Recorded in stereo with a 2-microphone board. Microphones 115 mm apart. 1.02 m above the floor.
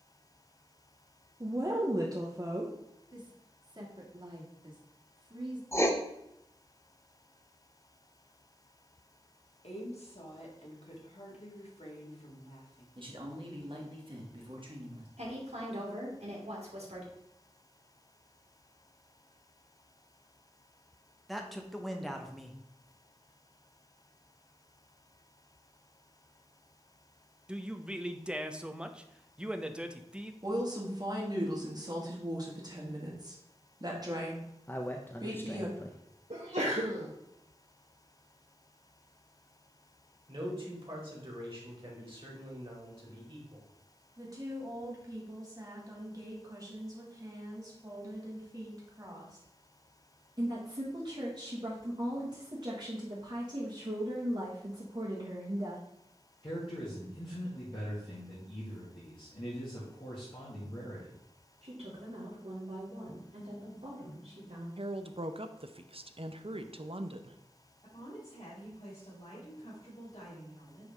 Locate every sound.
1.4 s a woman speaking: 30° right (ahead or behind), 0.7 m
3.1 s a woman speaking: 40° right (ahead or behind), 1.7 m
5.7 s writing: 25° left (ahead or behind), 0.8 m
9.6 s a woman speaking: 65° left (ahead or behind), 1.8 m
12.9 s a man speaking: 50° right (ahead or behind), 1.7 m
15.2 s a woman speaking: 70° right (ahead or behind), 2.5 m
21.3 s a man speaking: centre (ahead or behind), 1.0 m
27.5 s a man speaking: 10° right (ahead or behind), 0.6 m
30.4 s a woman speaking: 35° right (ahead or behind), 1.4 m
34.7 s a man speaking: 20° left (ahead or behind), 0.6 m
36.3 s a sneeze: 70° right (ahead or behind), 1.2 m
40.3 s a man speaking: 45° right (ahead or behind), 2.5 m
44.2 s a woman speaking: 30° right (ahead or behind), 2 m
50.4 s a woman speaking: 45° right (ahead or behind), 1.5 m
56.4 s a man speaking: 45° left (ahead or behind), 1.8 m
61.6 s a woman speaking: 70° right (ahead or behind), 2.5 m
64.8 s a woman speaking: 55° right (ahead or behind), 0.6 m
67.8 s a woman speaking: 60° left (ahead or behind), 3.5 m